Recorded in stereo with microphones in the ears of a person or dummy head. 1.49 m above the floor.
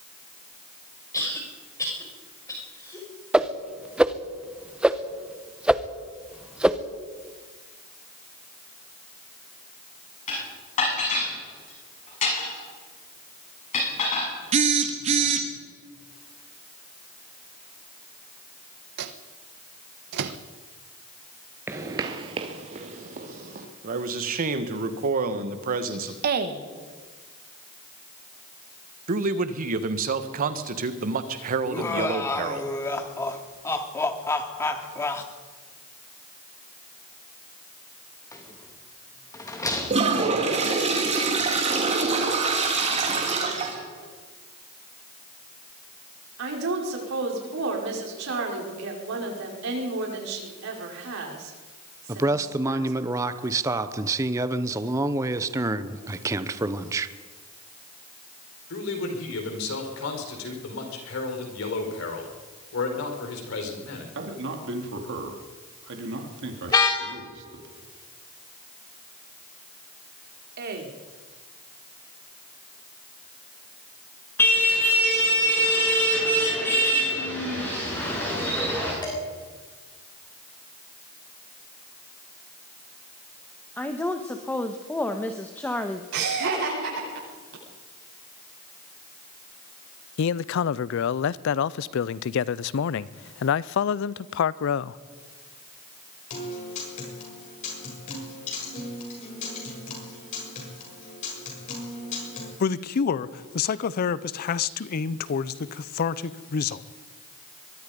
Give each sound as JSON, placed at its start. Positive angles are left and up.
{"t": 1.1, "sound": "a cough", "side_deg": 20, "distance_m": 6.0}
{"t": 3.3, "sound": "a whoosh", "side_deg": -5, "distance_m": 0.7}
{"t": 10.3, "sound": "dishes clattering", "side_deg": 40, "distance_m": 8.5}
{"t": 14.5, "sound": "a phone buzzing", "side_deg": -40, "distance_m": 1.6}
{"t": 19.0, "sound": "a microwave", "side_deg": -70, "distance_m": 1.3}
{"t": 21.7, "sound": "footsteps", "side_deg": -10, "distance_m": 1.6}
{"t": 23.8, "sound": "a man speaking", "side_deg": -50, "distance_m": 1.7}
{"t": 26.2, "sound": "a woman speaking", "side_deg": -55, "distance_m": 1.9}
{"t": 29.1, "sound": "a man speaking", "side_deg": -50, "distance_m": 1.5}
{"t": 31.6, "sound": "laughter", "side_deg": 15, "distance_m": 2.5}
{"t": 38.3, "sound": "a rattle", "side_deg": 15, "distance_m": 2.5}
{"t": 39.9, "sound": "a toilet flushing", "side_deg": -40, "distance_m": 3.0}
{"t": 46.4, "sound": "a woman speaking", "side_deg": -80, "distance_m": 5.0}
{"t": 52.1, "sound": "a man speaking", "side_deg": -15, "distance_m": 1.1}
{"t": 58.7, "sound": "a man speaking", "side_deg": 80, "distance_m": 5.0}
{"t": 64.2, "sound": "a man speaking", "side_deg": -70, "distance_m": 3.0}
{"t": 66.7, "sound": "a car horn", "side_deg": 25, "distance_m": 3.5}
{"t": 70.6, "sound": "a woman speaking", "side_deg": -65, "distance_m": 3.0}
{"t": 74.4, "sound": "a car horn", "side_deg": 10, "distance_m": 9.0}
{"t": 79.0, "sound": "dishes clattering", "side_deg": 20, "distance_m": 7.5}
{"t": 83.8, "sound": "a woman speaking", "side_deg": 10, "distance_m": 1.2}
{"t": 86.1, "sound": "laughter", "side_deg": -85, "distance_m": 9.5}
{"t": 90.2, "sound": "a man speaking", "side_deg": 70, "distance_m": 0.6}
{"t": 96.3, "sound": "a guitar", "side_deg": 45, "distance_m": 7.0}
{"t": 102.6, "sound": "a man speaking", "side_deg": 50, "distance_m": 0.8}